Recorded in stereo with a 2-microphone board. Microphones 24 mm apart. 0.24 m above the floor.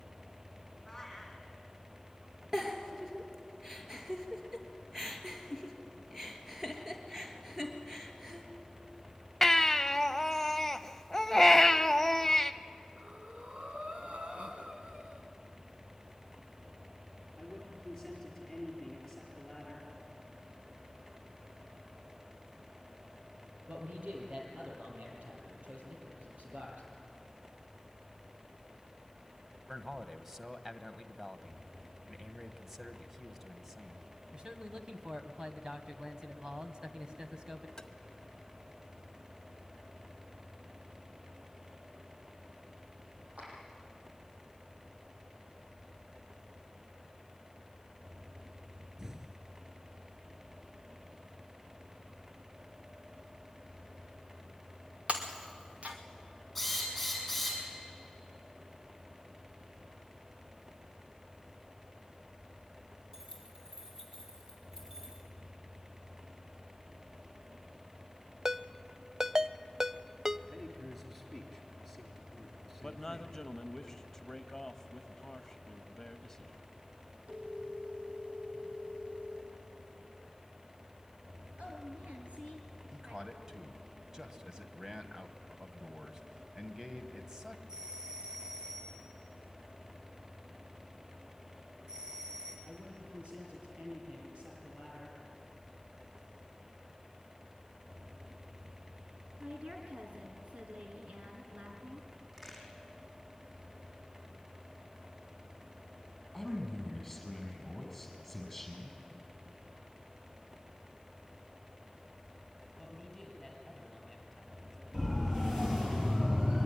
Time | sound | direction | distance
0.8 | a cat meowing | 10° left (ahead or behind) | 4 m
2.5 | a giggle | 15° right (ahead or behind) | 3 m
9.4 | a baby crying | 10° left (ahead or behind) | 0.6 m
13.0 | breathing | 50° right (ahead or behind) | 2.5 m
17.4 | a man speaking | 10° right (ahead or behind) | 4.5 m
23.7 | a man speaking | 75° right (ahead or behind) | 6.5 m
29.7 | a man speaking | 20° right (ahead or behind) | 1.2 m
34.3 | a man speaking | 40° right (ahead or behind) | 1.6 m
37.8 | tapping | 20° left (ahead or behind) | 1.2 m
43.4 | a clap | 80° right | 8 m
49.0 | an explosion | 20° right (ahead or behind) | 0.6 m
55.1 | breaking glass | 60° right (ahead or behind) | 2.5 m
56.5 | a drill | centre (ahead or behind) | 7 m
63.1 | keys jangling | 20° right (ahead or behind) | 5.5 m
68.5 | a ringtone | 25° right (ahead or behind) | 0.5 m
70.5 | a man speaking | 10° right (ahead or behind) | 4 m
72.8 | a man speaking | 15° left (ahead or behind) | 1.0 m
77.3 | a phone ringing | 75° right (ahead or behind) | 6.5 m
81.6 | a woman speaking | 70° right (ahead or behind) | 4.5 m
82.9 | a man speaking | 30° right (ahead or behind) | 1.5 m
87.7 | a doorbell | 35° right (ahead or behind) | 4.5 m
92.7 | a man speaking | 55° right (ahead or behind) | 6.5 m
99.4 | a woman speaking | 65° right (ahead or behind) | 2.5 m
102.3 | a crack | 15° right (ahead or behind) | 5.5 m
106.3 | a man speaking | 5° left (ahead or behind) | 6 m
112.8 | a man speaking | centre (ahead or behind) | 6.5 m
114.9 | a siren | 25° right (ahead or behind) | 7 m